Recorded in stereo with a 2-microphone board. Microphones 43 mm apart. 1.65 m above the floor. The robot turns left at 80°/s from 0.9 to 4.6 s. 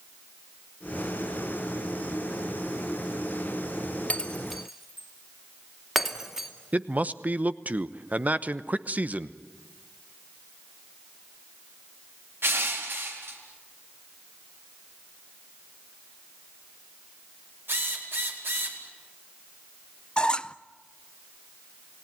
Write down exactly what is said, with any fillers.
It must be looked to, and that in quick season.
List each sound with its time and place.
4.1 s breaking glass: 30° left (ahead or behind), 3 m; by 6.5 s 10° right (ahead or behind), 3 m
6.7 s a man speaking: 40° right (ahead or behind), 0.9 m
12.4 s crushing: 65° right (ahead or behind), 4 m
17.7 s a drill: 60° right (ahead or behind), 4.5 m
20.2 s a squeak: 20° left (ahead or behind), 0.6 m